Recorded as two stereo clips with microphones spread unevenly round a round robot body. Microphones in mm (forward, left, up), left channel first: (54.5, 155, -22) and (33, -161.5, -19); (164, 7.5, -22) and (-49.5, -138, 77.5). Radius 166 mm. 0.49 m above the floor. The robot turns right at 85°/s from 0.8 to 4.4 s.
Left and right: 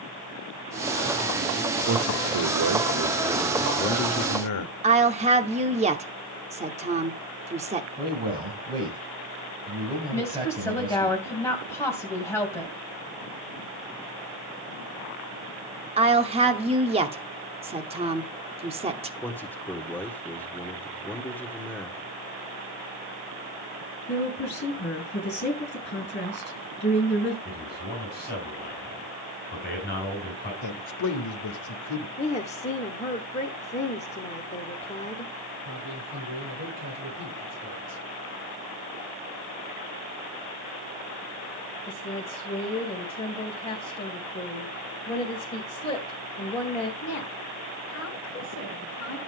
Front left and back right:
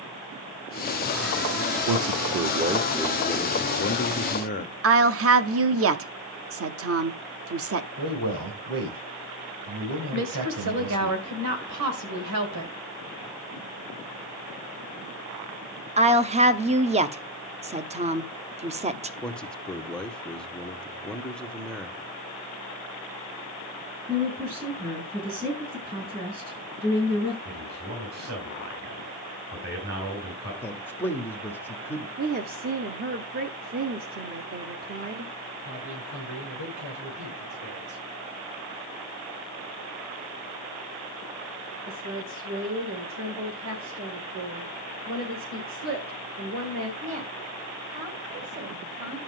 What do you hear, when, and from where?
1.9 s a man speaking: 145° right, 1.3 m; by 4.7 s 75° left, 1.3 m
4.8 s a woman speaking: 140° right, 0.9 m
8.0 s a man speaking: 170° right, 3.5 m
10.1 s a woman speaking: 165° left, 2.5 m
16.0 s a woman speaking: 60° right, 1.0 m
19.2 s a man speaking: 10° left, 1.3 m
24.1 s a woman speaking: 145° left, 5.5 m
27.4 s a man speaking: 150° left, 4 m
30.6 s a man speaking: 100° left, 1.5 m
32.2 s a woman speaking: 145° left, 0.8 m
35.6 s a man speaking: 145° right, 6.5 m
41.9 s a woman speaking: 155° left, 2.5 m
47.0 s a woman speaking: 140° left, 2.5 m